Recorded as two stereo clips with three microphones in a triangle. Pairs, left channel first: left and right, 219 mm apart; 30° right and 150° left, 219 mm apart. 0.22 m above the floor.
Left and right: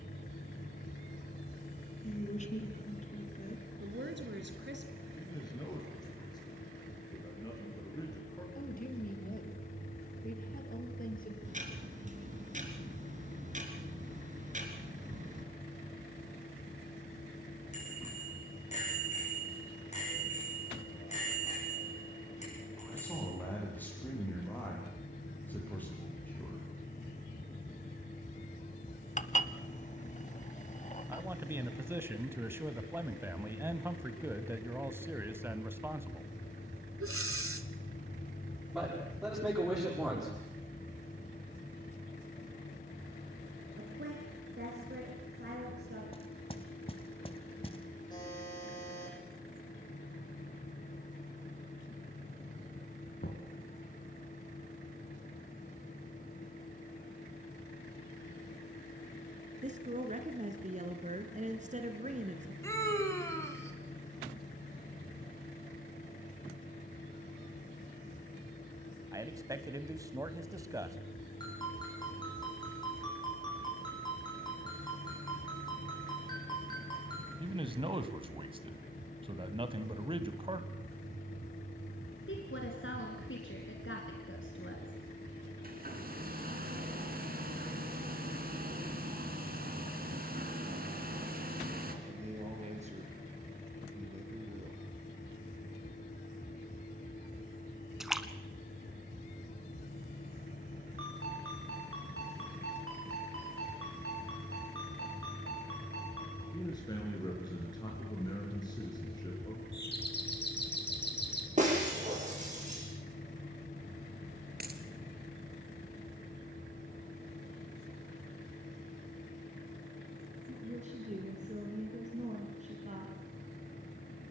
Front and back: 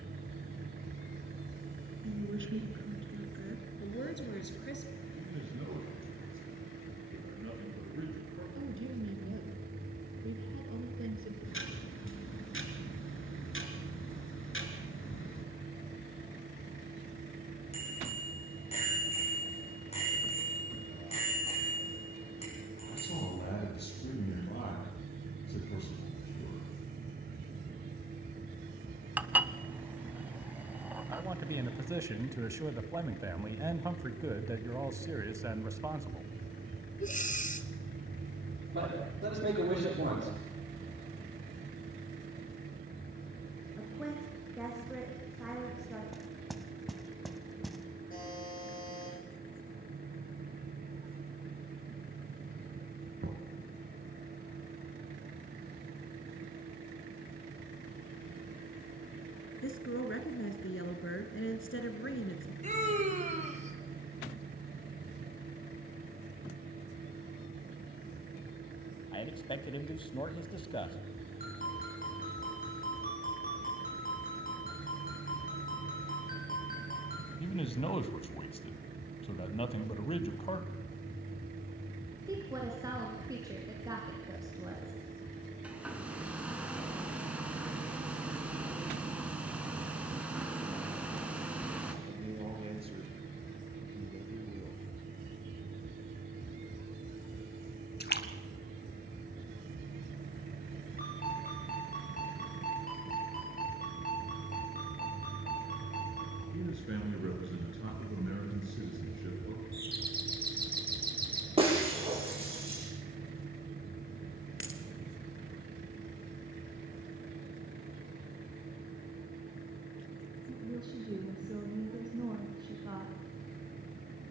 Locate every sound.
2.0 s a woman speaking: 140° left, 3.5 m
3.8 s a woman speaking: 60° right, 3.5 m
5.2 s a man speaking: 160° left, 4.5 m
8.6 s a woman speaking: 140° left, 4 m
11.4 s ticking: 40° right, 3 m
17.7 s a bicycle bell: 30° left, 9 m
22.8 s a man speaking: 10° left, 8.5 m
29.2 s dishes clattering: 75° left, 0.8 m
31.1 s a man speaking: 150° right, 1.3 m
37.0 s breathing: 85° right, 1.0 m
38.7 s a man speaking: 170° right, 9.5 m
43.8 s a woman speaking: 120° right, 4 m
46.1 s knocking: 60° left, 1.2 m
48.1 s a buzzer: 20° left, 8.5 m
53.2 s knocking: 120° left, 2 m
59.6 s a woman speaking: 35° right, 2.5 m
62.6 s a scream: 155° left, 1.4 m
69.1 s a man speaking: 40° right, 1.2 m
71.4 s a ringtone: 20° left, 7.5 m
77.4 s a man speaking: 55° right, 1.5 m
82.3 s a woman speaking: 75° left, 2.5 m
85.6 s a hair dryer: 125° right, 3 m
92.0 s a man speaking: 145° right, 4.5 m
98.0 s a splash: straight ahead, 1.3 m
101.0 s a ringtone: 80° right, 9 m
106.5 s a man speaking: 160° left, 3.5 m
109.7 s a doorbell: 120° left, 3 m
111.6 s breaking glass: 145° right, 7 m
114.6 s a dropped coin: 45° right, 1.8 m
120.5 s a woman speaking: 140° right, 2.5 m